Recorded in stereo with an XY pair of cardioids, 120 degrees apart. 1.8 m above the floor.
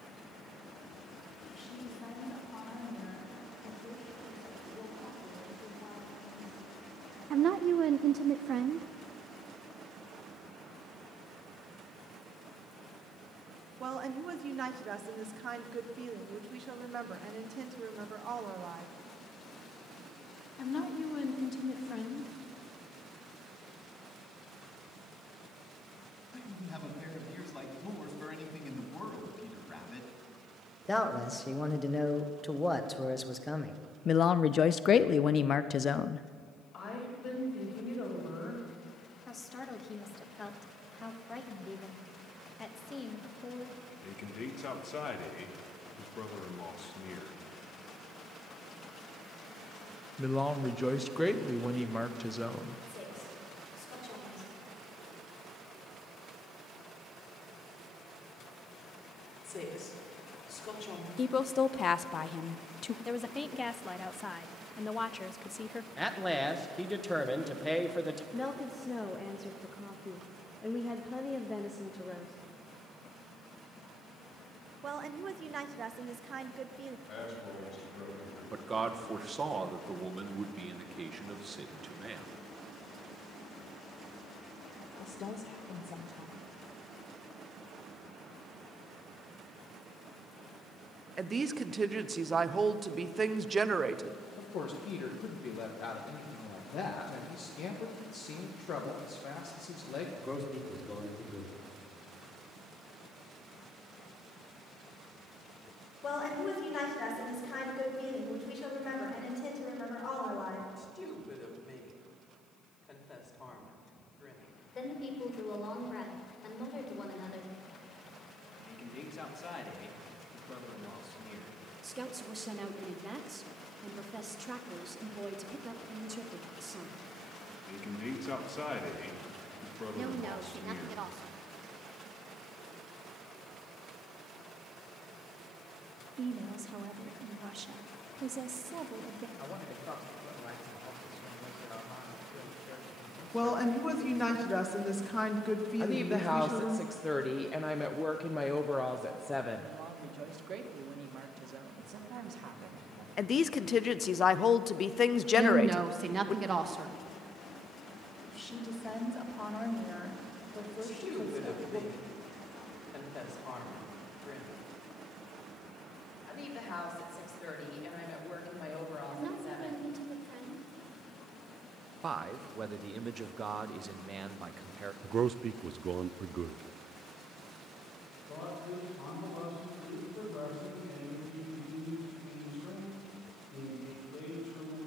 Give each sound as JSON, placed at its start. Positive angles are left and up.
{"t": 1.5, "sound": "a woman speaking", "azimuth_deg": 55, "distance_m": 3.5}
{"t": 7.3, "sound": "a woman speaking", "azimuth_deg": -50, "distance_m": 0.5}
{"t": 13.8, "sound": "a woman speaking", "azimuth_deg": -45, "distance_m": 1.3}
{"t": 20.6, "sound": "a woman speaking", "azimuth_deg": 40, "distance_m": 2.5}
{"t": 26.3, "sound": "a man speaking", "azimuth_deg": 25, "distance_m": 3.5}
{"t": 30.9, "sound": "a man speaking", "azimuth_deg": 15, "distance_m": 1.5}
{"t": 34.0, "sound": "a man speaking", "azimuth_deg": 45, "distance_m": 0.5}
{"t": 36.7, "sound": "a woman speaking", "azimuth_deg": 60, "distance_m": 7.0}
{"t": 39.3, "sound": "a woman speaking", "azimuth_deg": 35, "distance_m": 1.9}
{"t": 44.0, "sound": "a man speaking", "azimuth_deg": 50, "distance_m": 2.0}
{"t": 50.2, "sound": "a man speaking", "azimuth_deg": 5, "distance_m": 1.2}
{"t": 52.9, "sound": "a woman speaking", "azimuth_deg": 70, "distance_m": 6.0}
{"t": 59.4, "sound": "a woman speaking", "azimuth_deg": 55, "distance_m": 4.5}
{"t": 61.2, "sound": "a woman speaking", "azimuth_deg": 40, "distance_m": 0.8}
{"t": 63.0, "sound": "a woman speaking", "azimuth_deg": 20, "distance_m": 0.7}
{"t": 66.0, "sound": "a man speaking", "azimuth_deg": 5, "distance_m": 1.6}
{"t": 68.3, "sound": "a woman speaking", "azimuth_deg": 20, "distance_m": 1.1}
{"t": 74.8, "sound": "a woman speaking", "azimuth_deg": -40, "distance_m": 1.0}
{"t": 77.1, "sound": "a man speaking", "azimuth_deg": 60, "distance_m": 7.5}
{"t": 78.5, "sound": "a man speaking", "azimuth_deg": -30, "distance_m": 1.5}
{"t": 85.0, "sound": "a woman speaking", "azimuth_deg": 55, "distance_m": 1.0}
{"t": 91.2, "sound": "a woman speaking", "azimuth_deg": -30, "distance_m": 1.0}
{"t": 94.4, "sound": "a man speaking", "azimuth_deg": 65, "distance_m": 1.6}
{"t": 100.2, "sound": "a man speaking", "azimuth_deg": 20, "distance_m": 3.0}
{"t": 106.0, "sound": "a woman speaking", "azimuth_deg": 60, "distance_m": 6.0}
{"t": 110.8, "sound": "a woman speaking", "azimuth_deg": 30, "distance_m": 3.5}
{"t": 114.7, "sound": "a woman speaking", "azimuth_deg": 45, "distance_m": 6.0}
{"t": 118.6, "sound": "a man speaking", "azimuth_deg": 40, "distance_m": 3.5}
{"t": 121.8, "sound": "a woman speaking", "azimuth_deg": -20, "distance_m": 1.9}
{"t": 127.7, "sound": "a man speaking", "azimuth_deg": 30, "distance_m": 2.5}
{"t": 129.9, "sound": "a woman speaking", "azimuth_deg": -60, "distance_m": 1.1}
{"t": 136.2, "sound": "a woman speaking", "azimuth_deg": -45, "distance_m": 1.2}
{"t": 139.4, "sound": "a man speaking", "azimuth_deg": 45, "distance_m": 1.7}
{"t": 143.3, "sound": "a woman speaking", "azimuth_deg": 15, "distance_m": 2.0}
{"t": 145.8, "sound": "a woman speaking", "azimuth_deg": 15, "distance_m": 1.0}
{"t": 149.6, "sound": "a man speaking", "azimuth_deg": -55, "distance_m": 2.0}
{"t": 151.8, "sound": "a woman speaking", "azimuth_deg": -70, "distance_m": 2.0}
{"t": 153.2, "sound": "a woman speaking", "azimuth_deg": 45, "distance_m": 0.7}
{"t": 155.4, "sound": "a woman speaking", "azimuth_deg": -30, "distance_m": 1.7}
{"t": 158.3, "sound": "a woman speaking", "azimuth_deg": 25, "distance_m": 3.0}
{"t": 160.8, "sound": "a woman speaking", "azimuth_deg": 50, "distance_m": 4.0}
{"t": 166.3, "sound": "a woman speaking", "azimuth_deg": 60, "distance_m": 4.5}
{"t": 169.1, "sound": "a woman speaking", "azimuth_deg": -50, "distance_m": 2.5}
{"t": 172.0, "sound": "a man speaking", "azimuth_deg": -35, "distance_m": 1.1}
{"t": 175.0, "sound": "a man speaking", "azimuth_deg": -45, "distance_m": 0.6}
{"t": 178.3, "sound": "a man speaking", "azimuth_deg": 60, "distance_m": 6.0}